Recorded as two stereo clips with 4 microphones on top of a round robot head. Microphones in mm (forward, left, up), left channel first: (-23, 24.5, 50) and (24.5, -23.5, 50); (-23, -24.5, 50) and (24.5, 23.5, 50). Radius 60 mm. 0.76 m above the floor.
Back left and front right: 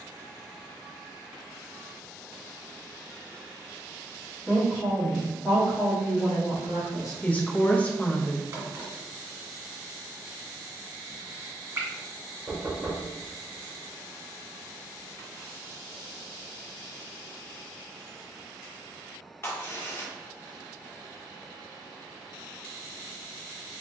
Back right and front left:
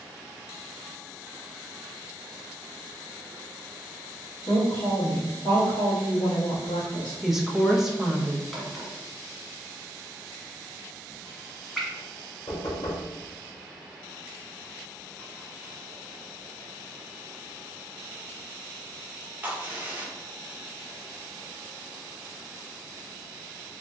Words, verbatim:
Don't call me. I'll call you when I want breakfast. Is correspondent.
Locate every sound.
4.5 s a woman speaking: 140° right, 1.1 m
7.2 s a woman speaking: 120° left, 0.7 m
8.5 s a crack: 45° right, 1.3 m
12.5 s knocking: 105° right, 1.4 m
19.4 s a crack: 100° left, 1.1 m